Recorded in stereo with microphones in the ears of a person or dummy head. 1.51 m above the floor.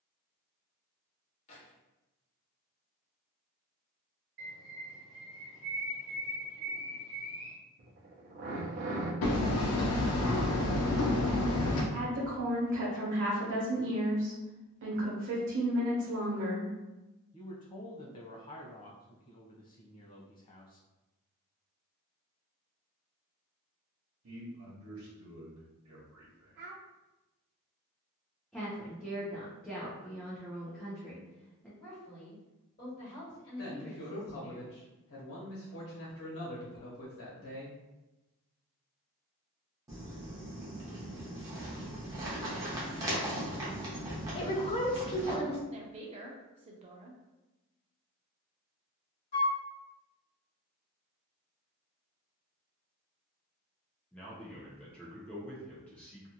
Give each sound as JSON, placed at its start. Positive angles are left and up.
{"t": 1.5, "sound": "keys jangling", "side_deg": 35, "distance_m": 0.9}
{"t": 4.4, "sound": "a bird", "side_deg": -60, "distance_m": 1.0}
{"t": 7.8, "sound": "a drill", "side_deg": -50, "distance_m": 0.7}
{"t": 9.2, "sound": "hammering", "side_deg": 70, "distance_m": 0.6}
{"t": 11.9, "sound": "a woman speaking", "side_deg": -60, "distance_m": 0.8}
{"t": 17.3, "sound": "a man speaking", "side_deg": 25, "distance_m": 0.6}
{"t": 24.2, "sound": "a man speaking", "side_deg": -70, "distance_m": 1.1}
{"t": 26.6, "sound": "a child speaking", "side_deg": -55, "distance_m": 0.6}
{"t": 28.5, "sound": "a woman speaking", "side_deg": 5, "distance_m": 0.7}
{"t": 31.8, "sound": "a woman speaking", "side_deg": 30, "distance_m": 1.5}
{"t": 33.6, "sound": "a man speaking", "side_deg": 70, "distance_m": 1.0}
{"t": 39.9, "sound": "crumpling", "side_deg": -20, "distance_m": 0.8}
{"t": 44.4, "sound": "a woman speaking", "side_deg": 30, "distance_m": 0.6}
{"t": 45.7, "sound": "a woman speaking", "side_deg": -30, "distance_m": 0.5}
{"t": 49.3, "sound": "a flute", "side_deg": 50, "distance_m": 1.2}
{"t": 54.1, "sound": "a man speaking", "side_deg": 5, "distance_m": 0.6}